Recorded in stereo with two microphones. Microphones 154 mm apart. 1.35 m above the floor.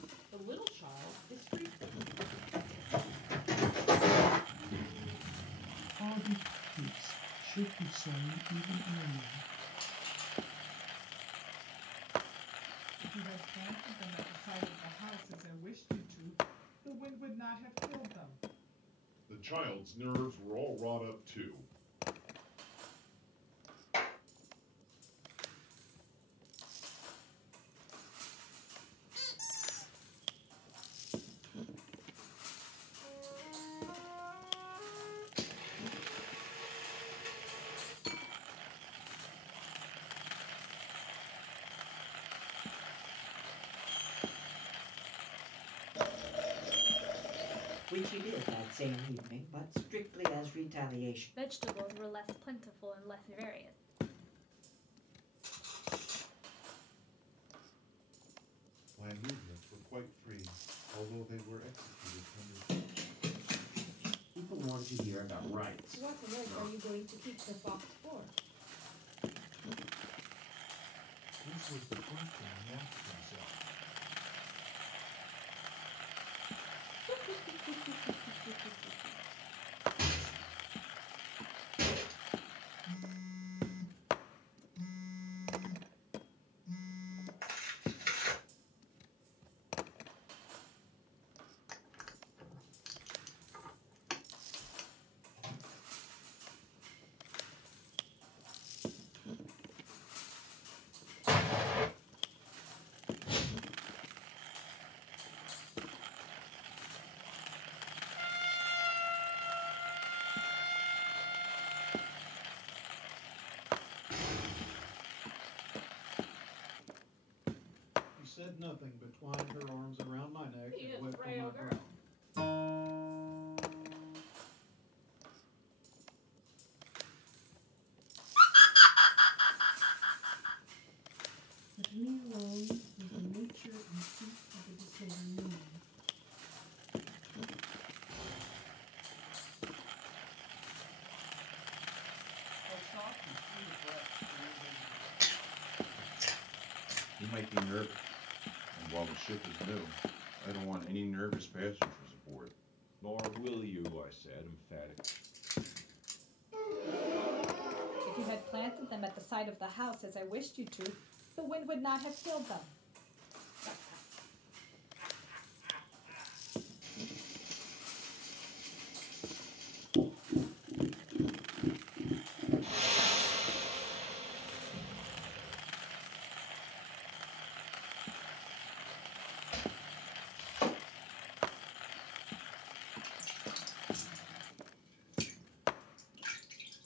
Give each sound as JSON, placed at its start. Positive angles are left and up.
{"t": 0.3, "sound": "a woman speaking", "side_deg": -80, "distance_m": 1.1}
{"t": 1.8, "sound": "footsteps", "side_deg": -20, "distance_m": 1.5}
{"t": 4.5, "sound": "a child speaking", "side_deg": -85, "distance_m": 1.6}
{"t": 6.0, "sound": "a woman speaking", "side_deg": -30, "distance_m": 0.7}
{"t": 9.7, "sound": "a rattle", "side_deg": 35, "distance_m": 0.7}
{"t": 13.0, "sound": "a woman speaking", "side_deg": -80, "distance_m": 1.7}
{"t": 19.3, "sound": "a man speaking", "side_deg": -80, "distance_m": 1.2}
{"t": 23.9, "sound": "a clap", "side_deg": 45, "distance_m": 1.0}
{"t": 29.1, "sound": "a squeak", "side_deg": 45, "distance_m": 0.7}
{"t": 33.0, "sound": "a flute", "side_deg": -15, "distance_m": 0.7}
{"t": 35.4, "sound": "a blender", "side_deg": -75, "distance_m": 1.0}
{"t": 38.0, "sound": "a bell", "side_deg": -35, "distance_m": 1.9}
{"t": 43.9, "sound": "a chime", "side_deg": 55, "distance_m": 1.5}
{"t": 46.0, "sound": "boiling", "side_deg": 55, "distance_m": 1.2}
{"t": 47.9, "sound": "a man speaking", "side_deg": -55, "distance_m": 1.2}
{"t": 51.4, "sound": "a woman speaking", "side_deg": 0, "distance_m": 0.6}
{"t": 55.4, "sound": "cutlery clinking", "side_deg": -35, "distance_m": 1.7}
{"t": 59.0, "sound": "a man speaking", "side_deg": -60, "distance_m": 1.4}
{"t": 62.7, "sound": "running footsteps", "side_deg": -45, "distance_m": 1.8}
{"t": 64.3, "sound": "a man speaking", "side_deg": -55, "distance_m": 1.3}
{"t": 66.0, "sound": "a woman speaking", "side_deg": -55, "distance_m": 0.7}
{"t": 71.4, "sound": "a man speaking", "side_deg": -15, "distance_m": 0.9}
{"t": 77.1, "sound": "laughter", "side_deg": 45, "distance_m": 0.6}
{"t": 80.0, "sound": "a rattle", "side_deg": -75, "distance_m": 1.2}
{"t": 82.9, "sound": "a phone buzzing", "side_deg": 55, "distance_m": 0.7}
{"t": 87.4, "sound": "tearing paper", "side_deg": -80, "distance_m": 1.1}
{"t": 91.7, "sound": "crushing", "side_deg": 0, "distance_m": 0.6}
{"t": 95.4, "sound": "a microwave", "side_deg": -70, "distance_m": 1.6}
{"t": 101.3, "sound": "an explosion", "side_deg": -15, "distance_m": 1.0}
{"t": 103.3, "sound": "a whoosh", "side_deg": 35, "distance_m": 0.6}
{"t": 108.2, "sound": "a trumpet", "side_deg": -45, "distance_m": 0.8}
{"t": 114.1, "sound": "an explosion", "side_deg": -65, "distance_m": 0.6}
{"t": 118.2, "sound": "a man speaking", "side_deg": -40, "distance_m": 1.3}
{"t": 120.7, "sound": "a woman speaking", "side_deg": -85, "distance_m": 1.0}
{"t": 122.4, "sound": "a guitar", "side_deg": -35, "distance_m": 1.3}
{"t": 128.4, "sound": "a scream", "side_deg": 35, "distance_m": 0.6}
{"t": 131.8, "sound": "a woman speaking", "side_deg": -80, "distance_m": 1.7}
{"t": 138.1, "sound": "an explosion", "side_deg": -30, "distance_m": 0.7}
{"t": 142.7, "sound": "a woman speaking", "side_deg": -75, "distance_m": 1.3}
{"t": 145.2, "sound": "chewing", "side_deg": -20, "distance_m": 0.8}
{"t": 147.2, "sound": "a man speaking", "side_deg": -5, "distance_m": 0.9}
{"t": 153.0, "sound": "a man speaking", "side_deg": 45, "distance_m": 0.6}
{"t": 155.0, "sound": "keys jangling", "side_deg": 20, "distance_m": 0.5}
{"t": 156.5, "sound": "a gasp", "side_deg": -60, "distance_m": 0.8}
{"t": 158.1, "sound": "a woman speaking", "side_deg": -35, "distance_m": 0.6}
{"t": 163.6, "sound": "laughter", "side_deg": -50, "distance_m": 1.0}
{"t": 166.8, "sound": "frying", "side_deg": -80, "distance_m": 1.4}
{"t": 169.9, "sound": "tapping", "side_deg": -80, "distance_m": 0.6}
{"t": 172.6, "sound": "breathing", "side_deg": -45, "distance_m": 0.6}
{"t": 179.5, "sound": "chopping", "side_deg": 50, "distance_m": 1.5}
{"t": 183.0, "sound": "dripping", "side_deg": 30, "distance_m": 0.8}